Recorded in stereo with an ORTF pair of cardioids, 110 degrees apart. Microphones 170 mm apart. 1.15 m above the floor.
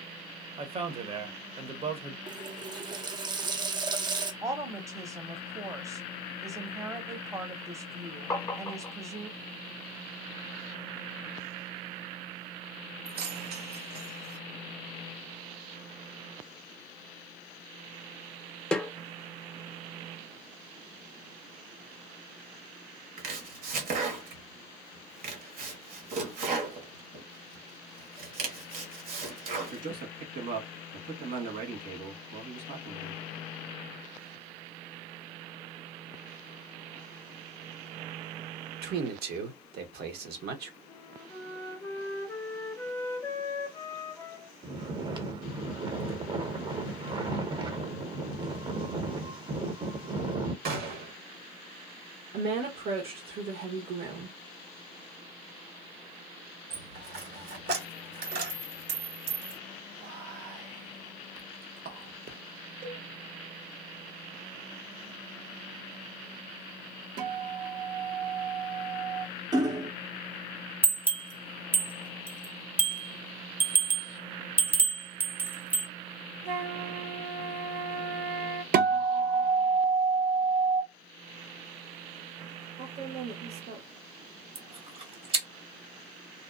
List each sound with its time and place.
0.6 s a man speaking: 35° right, 0.8 m
2.3 s a running tap: 25° right, 0.5 m
4.4 s a woman speaking: 20° right, 0.8 m
8.3 s tapping: 15° left, 0.6 m
13.1 s keys jangling: 70° right, 0.6 m
18.7 s a snare drum: 5° left, 0.6 m
23.2 s chopping: 60° right, 1.1 m
29.7 s a man speaking: 60° right, 1.5 m
38.8 s a man speaking: 70° right, 1.0 m
40.9 s a flute: 15° left, 0.9 m
44.6 s snoring: 30° right, 0.7 m
50.6 s a gunshot: 60° right, 1.1 m
52.3 s a woman speaking: 65° right, 1.0 m
56.7 s a dropped coin: 70° right, 1.9 m
60.0 s whispering: 65° right, 0.8 m
62.8 s a cowbell: 50° right, 1.0 m
67.2 s a guitar: 55° right, 0.9 m
69.5 s hammering: 20° right, 0.6 m
70.8 s a bell: 10° right, 0.7 m
76.5 s a flute: 65° right, 1.0 m
78.7 s a guitar: 55° right, 0.7 m
82.8 s a woman speaking: 70° right, 1.2 m
84.5 s chewing: 35° right, 0.9 m